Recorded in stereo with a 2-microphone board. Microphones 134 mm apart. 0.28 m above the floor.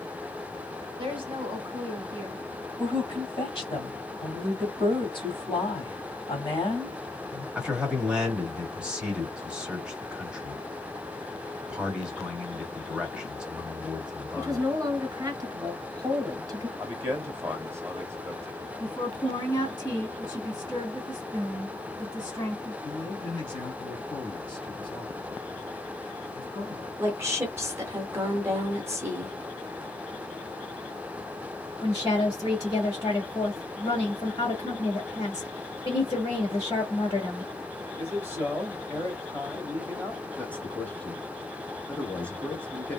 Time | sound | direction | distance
1.0 | a woman speaking | 40° right (ahead or behind) | 1.1 m
2.8 | a woman speaking | 35° left (ahead or behind) | 1.8 m
7.5 | a man speaking | 10° right (ahead or behind) | 1.5 m
14.3 | a woman speaking | 25° right (ahead or behind) | 1.4 m
16.8 | a man speaking | 20° right (ahead or behind) | 1.5 m
18.8 | a woman speaking | 25° left (ahead or behind) | 2.5 m
22.8 | a man speaking | 35° left (ahead or behind) | 2.0 m
27.0 | a woman speaking | 20° right (ahead or behind) | 1.0 m
31.8 | a woman speaking | 30° left (ahead or behind) | 1.6 m
38.0 | a man speaking | 15° right (ahead or behind) | 1.4 m
40.4 | a man speaking | 10° left (ahead or behind) | 1.4 m